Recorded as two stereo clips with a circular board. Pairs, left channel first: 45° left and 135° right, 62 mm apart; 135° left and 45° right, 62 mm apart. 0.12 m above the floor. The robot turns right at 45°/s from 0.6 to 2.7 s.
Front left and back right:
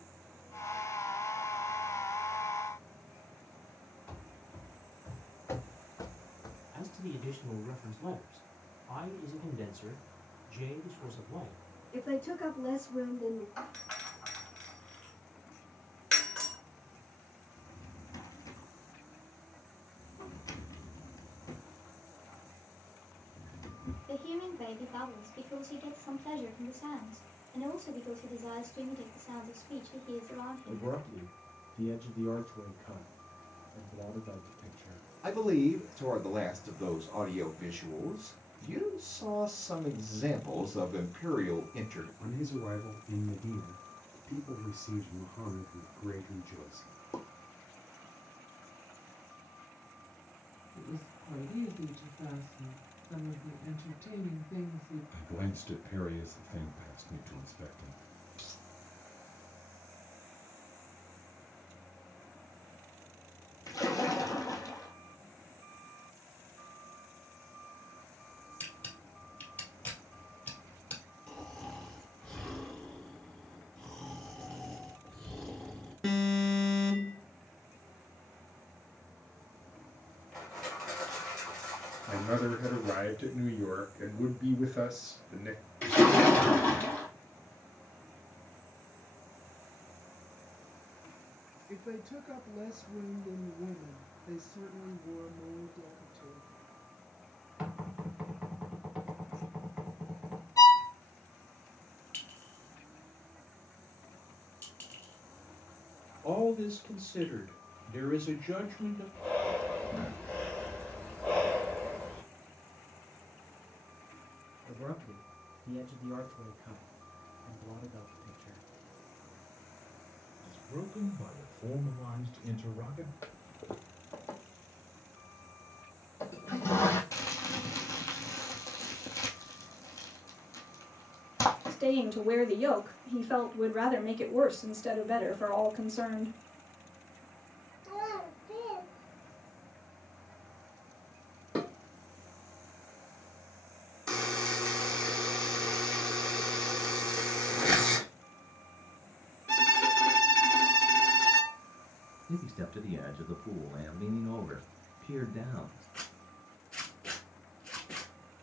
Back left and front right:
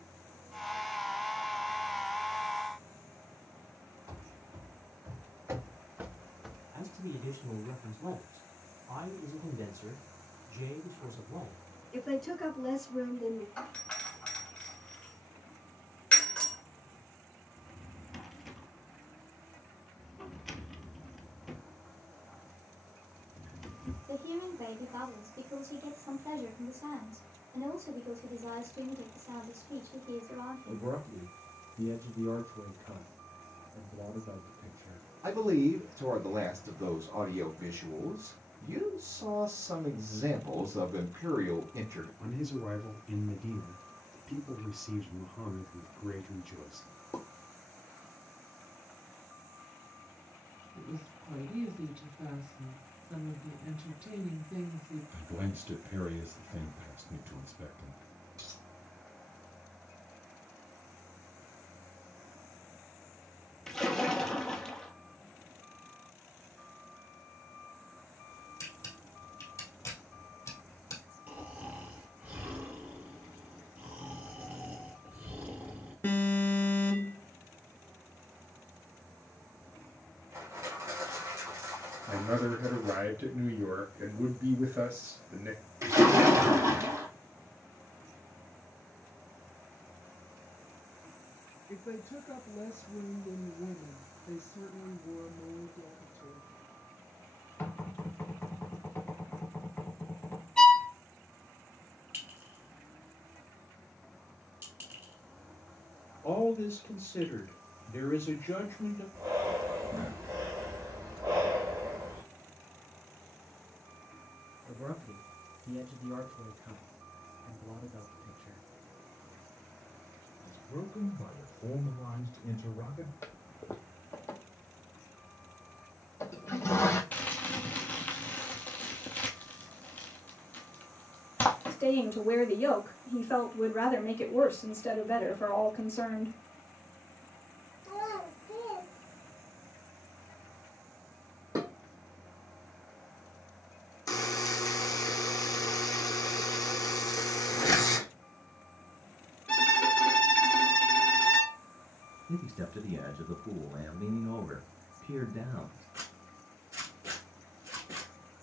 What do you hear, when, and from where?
4.1 s running footsteps: 25° right, 1.6 m; by 6.6 s 50° left, 0.6 m
6.7 s a man speaking: 45° right, 3.5 m
11.9 s a woman speaking: 55° left, 1.5 m
13.6 s a doorbell: 105° left, 1.7 m
17.6 s a drawer: 45° left, 0.8 m
24.1 s a woman speaking: 30° right, 3.5 m
30.7 s a man speaking: 30° right, 3 m
35.2 s a man speaking: 50° right, 2.5 m
42.2 s a man speaking: 40° left, 1.4 m
47.1 s a pop: 85° left, 1.2 m
50.8 s a woman speaking: 10° left, 2 m
55.1 s a man speaking: 5° right, 2 m
58.4 s a dropped coin: 40° right, 3 m
63.7 s a splash: 55° left, 0.7 m
68.6 s a camera shutter: 110° left, 2.5 m
71.3 s snoring: 15° right, 1.8 m
76.0 s an alarm: 125° left, 1.0 m
80.3 s crushing: 40° right, 2.5 m
82.1 s a man speaking: 55° right, 1.6 m
85.8 s a splash: 25° right, 3 m
91.7 s a woman speaking: 150° left, 2 m
97.6 s knocking: 150° left, 1.4 m
100.6 s a violin: 55° left, 0.7 m
102.1 s a clink: 10° right, 1.6 m
106.2 s a man speaking: 110° left, 2 m
109.1 s breathing: 35° right, 3 m
114.7 s a man speaking: 70° right, 1.1 m
120.4 s a man speaking: 140° left, 2.5 m
123.2 s a toilet flushing: 90° left, 0.7 m
127.1 s crumpling: 75° left, 0.9 m
131.7 s a woman speaking: 130° left, 1.4 m
137.8 s a child speaking: 145° left, 1.8 m
141.6 s dishes clattering: 30° right, 3 m
144.1 s a buzzer: 120° left, 0.9 m
149.5 s a violin: 85° left, 1.6 m
152.3 s a man speaking: 75° right, 1.5 m
155.9 s a zipper: 30° right, 1.2 m